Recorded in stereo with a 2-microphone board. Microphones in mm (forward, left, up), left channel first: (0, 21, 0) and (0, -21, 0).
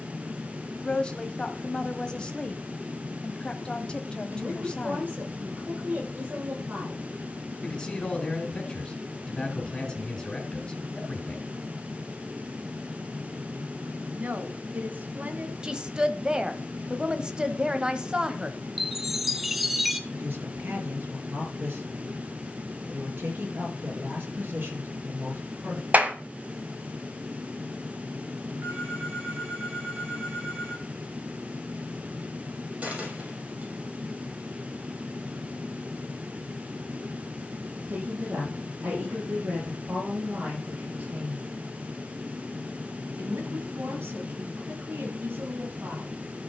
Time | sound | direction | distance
0.8 | a woman speaking | 25° left (ahead or behind) | 1.0 m
4.3 | a woman speaking | 50° right (ahead or behind) | 7 m
7.6 | a man speaking | 25° left (ahead or behind) | 3 m
14.2 | a woman speaking | 45° right (ahead or behind) | 1.6 m
15.6 | a woman speaking | 20° right (ahead or behind) | 1.0 m
18.8 | a chime | 5° right (ahead or behind) | 0.9 m
20.1 | a woman speaking | 60° right (ahead or behind) | 4.5 m
25.9 | a clap | 40° right (ahead or behind) | 1.5 m
28.6 | a phone ringing | 65° right (ahead or behind) | 6 m
32.8 | a dropped coin | 40° right (ahead or behind) | 4.5 m
37.9 | a woman speaking | 55° right (ahead or behind) | 5.5 m
43.2 | a woman speaking | 75° right (ahead or behind) | 4.5 m